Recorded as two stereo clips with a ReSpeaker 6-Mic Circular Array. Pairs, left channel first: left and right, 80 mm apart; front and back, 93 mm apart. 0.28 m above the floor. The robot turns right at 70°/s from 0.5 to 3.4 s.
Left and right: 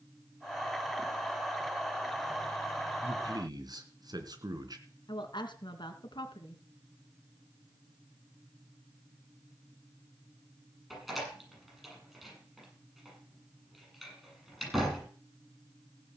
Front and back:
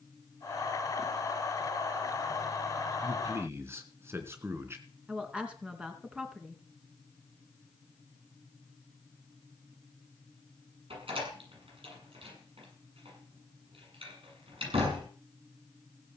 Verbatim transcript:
"You please," said Scrooge. "I will ask him about the property."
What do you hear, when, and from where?
3.0 s a man speaking: 145° right, 3 m; by 4.9 s 120° right, 3 m
5.1 s a woman speaking: 100° left, 3.5 m
10.9 s a door slam: 175° right, 7.5 m